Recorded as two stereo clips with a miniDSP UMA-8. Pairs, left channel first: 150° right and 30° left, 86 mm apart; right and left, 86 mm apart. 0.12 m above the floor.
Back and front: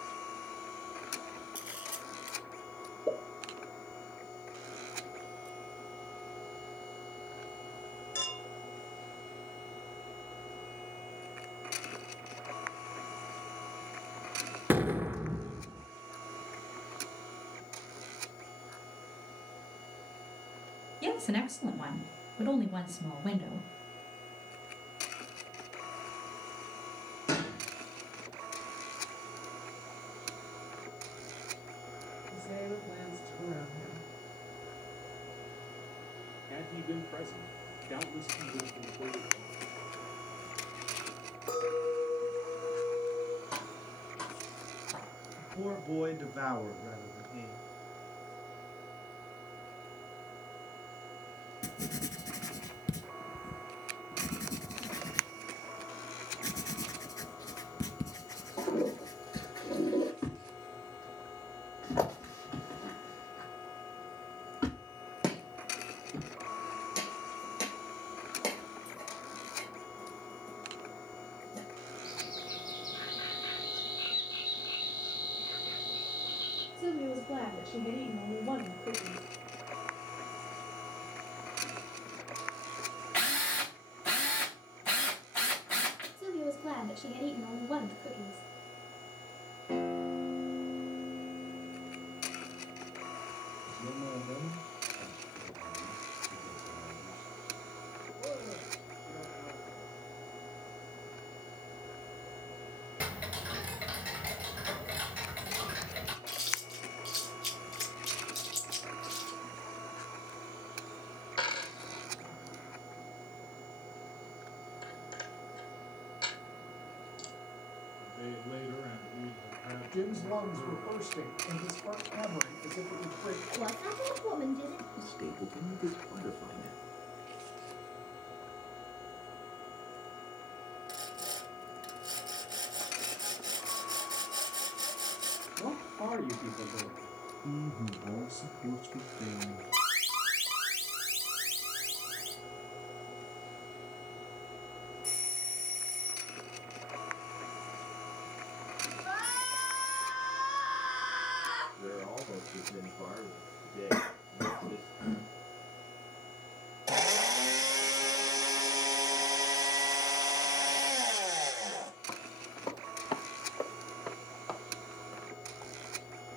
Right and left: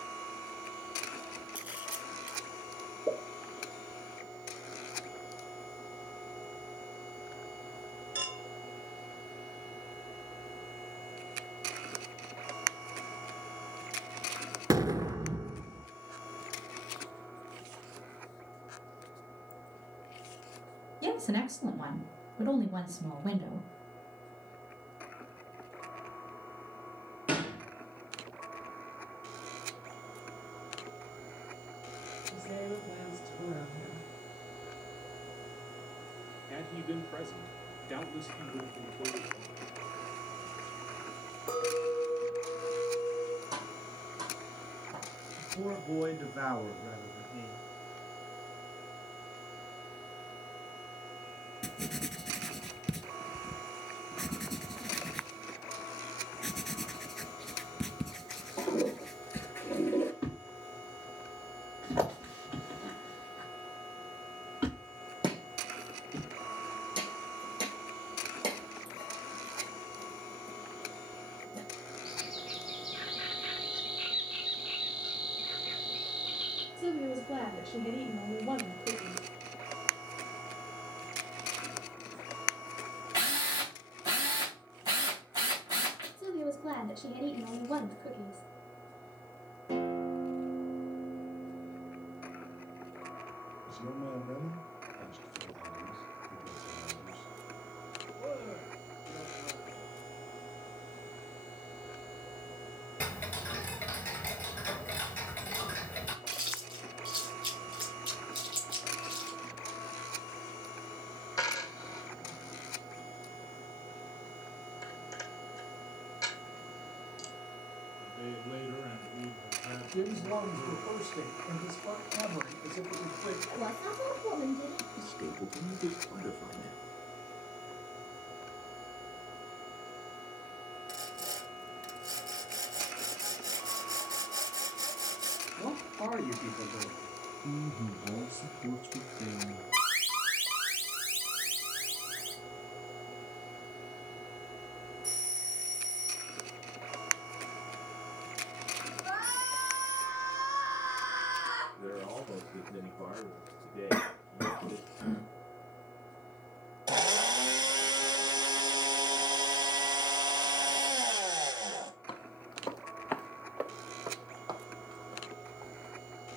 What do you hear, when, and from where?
1.6 s a camera shutter: 60° left, 1.3 m
3.1 s a pop: 160° left, 3.5 m
8.2 s a clink: 155° left, 1.3 m
14.7 s an explosion: 85° left, 0.5 m
21.0 s a woman speaking: 115° left, 2.5 m
27.3 s a gunshot: 160° left, 2 m
32.3 s a woman speaking: 140° left, 5.5 m
36.5 s a man speaking: 175° right, 2 m
41.5 s a clink: 125° right, 1.9 m
43.5 s tapping: 130° left, 2.5 m
45.4 s a man speaking: 75° left, 1.2 m
51.6 s writing: 175° right, 0.5 m
58.6 s a toilet flushing: 145° right, 1.0 m
60.2 s a thud: 150° left, 3.5 m
65.2 s chopping: 110° left, 4 m
72.0 s a bird: 170° left, 1.9 m
76.8 s a woman speaking: 175° left, 3 m
83.1 s a drill: 130° left, 6 m
86.2 s a woman speaking: 120° left, 4.5 m
89.7 s a guitar: 135° left, 5.5 m
93.7 s a man speaking: 175° left, 3 m
98.2 s a man speaking: 170° right, 2.5 m
103.0 s ticking: 35° right, 1.0 m
106.3 s chewing: 120° left, 5.5 m
111.4 s a dropped coin: 135° right, 1.2 m
118.0 s a man speaking: 155° left, 4 m
119.9 s a woman speaking: 135° left, 5 m
123.5 s a woman speaking: 95° left, 1.9 m
124.8 s a man speaking: 170° left, 1.3 m
130.9 s sawing: 55° left, 0.6 m
135.6 s a man speaking: 175° left, 1.9 m
137.4 s a man speaking: 60° left, 1.2 m
139.7 s an alarm: 150° right, 2.5 m
145.0 s a doorbell: 120° left, 3 m
149.1 s a shout: 100° left, 1.4 m
151.8 s a man speaking: 120° left, 4 m
153.9 s a cough: 135° right, 1.8 m
156.9 s a blender: 70° left, 0.7 m
162.1 s footsteps: 110° right, 1.1 m; by 165.9 s 110° left, 2.5 m